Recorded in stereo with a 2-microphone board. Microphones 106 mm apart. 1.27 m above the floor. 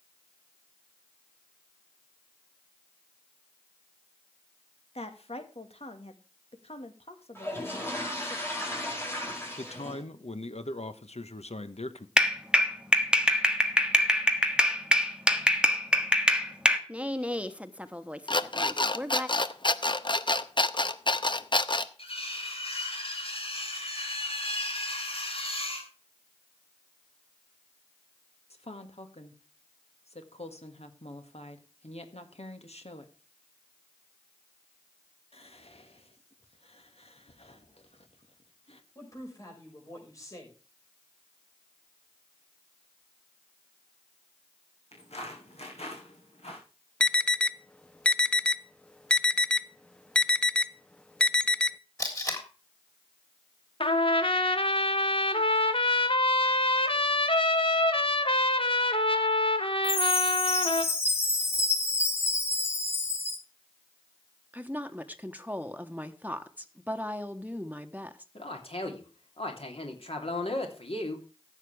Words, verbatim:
That frightful tongue had become impossible to The time when the other officers resigned their com- Nay, nay, said several voices at once. We're glad... It's fine talking, said Coulson, half mollified, and yet not caring to show it. What proof have you of what you say? I've not much control of my thoughts, but I'll do my best. But I tell you, I'd take any trouble on earth for you.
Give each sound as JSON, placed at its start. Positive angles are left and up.
{"t": 5.0, "sound": "a woman speaking", "side_deg": 70, "distance_m": 1.9}
{"t": 7.3, "sound": "a toilet flushing", "side_deg": 20, "distance_m": 5.0}
{"t": 9.6, "sound": "a man speaking", "side_deg": 85, "distance_m": 1.1}
{"t": 12.2, "sound": "a clap", "side_deg": -10, "distance_m": 1.5}
{"t": 16.9, "sound": "a woman speaking", "side_deg": -10, "distance_m": 1.0}
{"t": 18.3, "sound": "an alarm clock", "side_deg": 50, "distance_m": 0.7}
{"t": 22.0, "sound": "cutlery clinking", "side_deg": 65, "distance_m": 4.0}
{"t": 28.5, "sound": "a woman speaking", "side_deg": 80, "distance_m": 1.9}
{"t": 35.3, "sound": "whispering", "side_deg": 70, "distance_m": 2.0}
{"t": 39.0, "sound": "a woman speaking", "side_deg": 30, "distance_m": 6.0}
{"t": 44.9, "sound": "footsteps", "side_deg": 75, "distance_m": 5.0}
{"t": 47.0, "sound": "an alarm", "side_deg": 10, "distance_m": 0.5}
{"t": 52.0, "sound": "tape being pulled", "side_deg": 30, "distance_m": 3.5}
{"t": 53.8, "sound": "a trumpet", "side_deg": 55, "distance_m": 1.3}
{"t": 59.8, "sound": "a chime", "side_deg": 20, "distance_m": 5.5}
{"t": 64.5, "sound": "a woman speaking", "side_deg": -15, "distance_m": 1.0}
{"t": 68.3, "sound": "a man speaking", "side_deg": 65, "distance_m": 3.0}